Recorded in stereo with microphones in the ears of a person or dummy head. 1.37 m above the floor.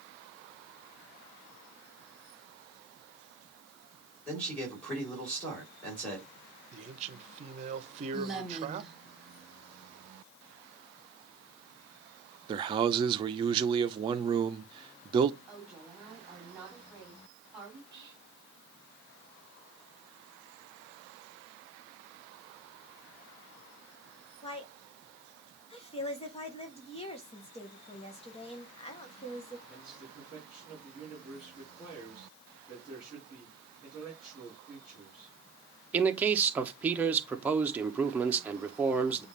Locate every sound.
4.3 s a man speaking: 10° left (ahead or behind), 3 m
6.7 s a man speaking: 40° right (ahead or behind), 0.7 m
8.1 s a woman speaking: 5° right (ahead or behind), 1.2 m
12.5 s a man speaking: 35° right (ahead or behind), 0.6 m
15.5 s a woman speaking: centre (ahead or behind), 3 m
17.9 s whispering: 15° right (ahead or behind), 1.1 m
24.4 s a woman speaking: 35° left (ahead or behind), 0.9 m
29.7 s a man speaking: centre (ahead or behind), 4 m
35.9 s a man speaking: 15° right (ahead or behind), 0.7 m